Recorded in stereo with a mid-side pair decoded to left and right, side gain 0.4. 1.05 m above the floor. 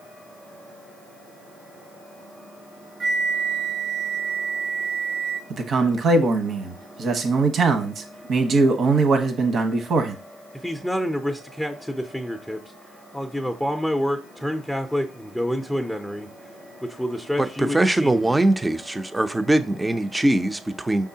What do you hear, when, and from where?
3.0 s a flute: 40° right, 0.6 m
5.5 s a man speaking: 60° right, 1.0 m
10.5 s a man speaking: 5° left, 0.6 m
17.4 s a man speaking: 15° right, 0.5 m